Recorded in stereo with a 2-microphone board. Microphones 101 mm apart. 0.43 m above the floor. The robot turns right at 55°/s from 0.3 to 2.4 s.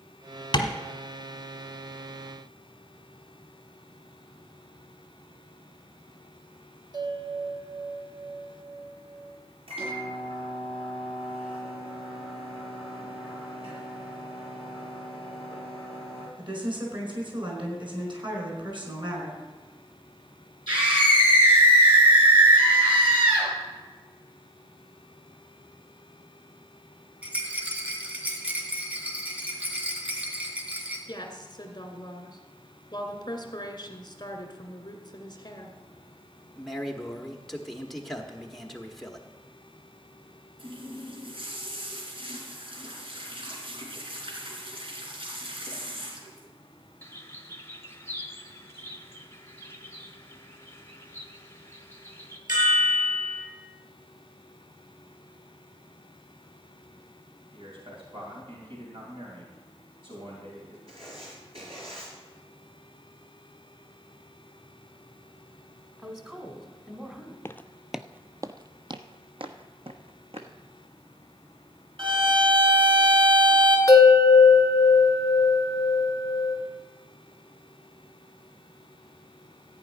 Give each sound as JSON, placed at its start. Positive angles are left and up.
{"t": 0.5, "sound": "tapping", "side_deg": 50, "distance_m": 1.4}
{"t": 6.9, "sound": "a bell", "side_deg": -45, "distance_m": 4.0}
{"t": 9.7, "sound": "a microwave", "side_deg": -70, "distance_m": 7.5}
{"t": 16.4, "sound": "a woman speaking", "side_deg": -55, "distance_m": 4.5}
{"t": 20.7, "sound": "a scream", "side_deg": -55, "distance_m": 6.5}
{"t": 27.2, "sound": "a rattle", "side_deg": -15, "distance_m": 2.5}
{"t": 31.1, "sound": "a woman speaking", "side_deg": 45, "distance_m": 2.0}
{"t": 36.6, "sound": "a man speaking", "side_deg": 0, "distance_m": 1.2}
{"t": 40.6, "sound": "a running tap", "side_deg": -65, "distance_m": 3.0}
{"t": 47.0, "sound": "a bird", "side_deg": 25, "distance_m": 1.3}
{"t": 52.5, "sound": "a chime", "side_deg": -40, "distance_m": 5.5}
{"t": 57.5, "sound": "a man speaking", "side_deg": -65, "distance_m": 2.5}
{"t": 60.9, "sound": "writing", "side_deg": -70, "distance_m": 4.0}
{"t": 66.0, "sound": "a woman speaking", "side_deg": -15, "distance_m": 1.6}
{"t": 67.5, "sound": "footsteps", "side_deg": 25, "distance_m": 0.5}
{"t": 72.0, "sound": "a violin", "side_deg": -65, "distance_m": 2.5}
{"t": 73.9, "sound": "a bell", "side_deg": 35, "distance_m": 1.6}